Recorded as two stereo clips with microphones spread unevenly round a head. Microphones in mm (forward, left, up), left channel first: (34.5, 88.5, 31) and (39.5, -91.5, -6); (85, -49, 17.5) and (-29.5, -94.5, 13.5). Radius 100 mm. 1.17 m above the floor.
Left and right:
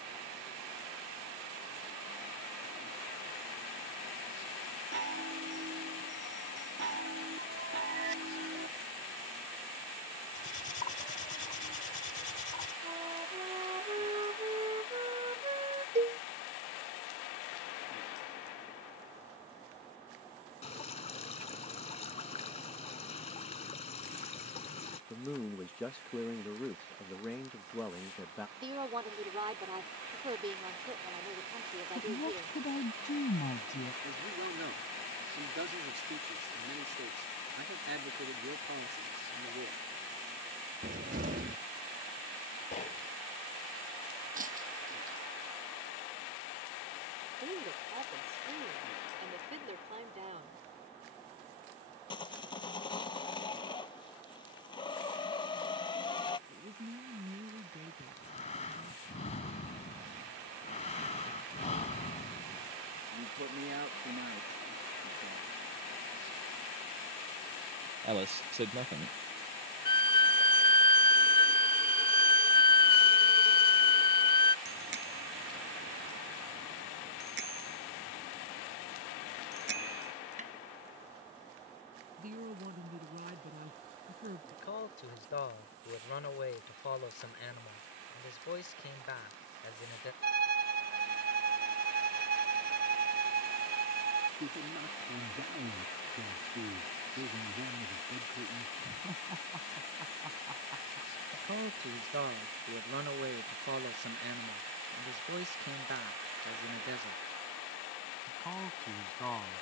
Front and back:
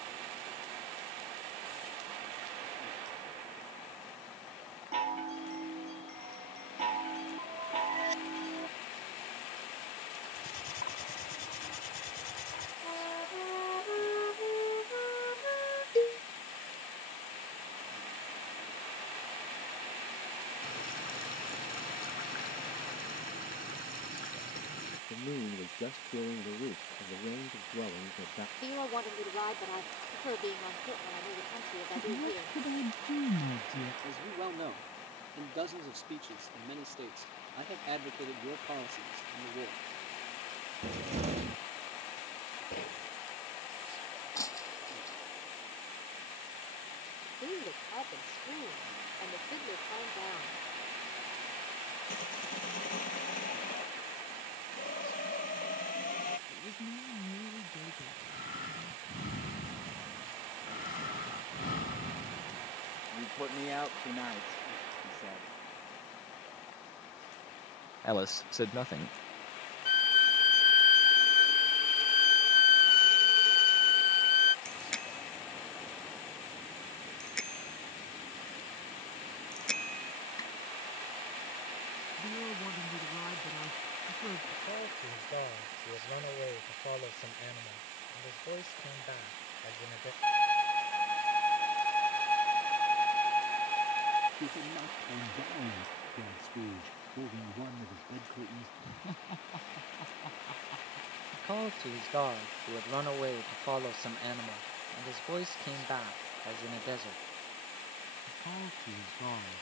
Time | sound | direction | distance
4.9 | a chime | 130° right | ?
10.3 | cutlery clinking | 45° left | ?
12.8 | a flute | 30° right | ?
15.9 | a cowbell | 35° right | ?
20.6 | dripping | 40° left | ?
25.1 | a man speaking | 5° left | ?
28.6 | a woman speaking | 25° right | ?
31.9 | a woman speaking | 45° left | ?
34.0 | a man speaking | 125° right | ?
40.8 | a cupboard door | 145° right | ?
42.7 | knocking | 40° left | ?
44.4 | breaking glass | 40° right | ?
47.2 | a woman speaking | 35° right | ?
52.1 | sawing | 30° left | ?
56.5 | a woman speaking | 30° right | ?
58.0 | breathing | 40° left | ?
63.1 | a man speaking | 70° right | ?
68.0 | a man speaking | 40° right | ?
69.8 | a violin | 30° left | ?
74.7 | a bicycle bell | 65° right | ?
80.4 | a snare drum | 40° right | ?
82.2 | a woman speaking | 45° right | ?
84.5 | a man speaking | 65° left | ?
90.2 | a violin | 55° right | ?
94.4 | a man speaking | 135° right | ?
98.8 | laughter | 15° right | ?
101.3 | a man speaking | 105° right | ?
108.3 | a man speaking | 10° left | ?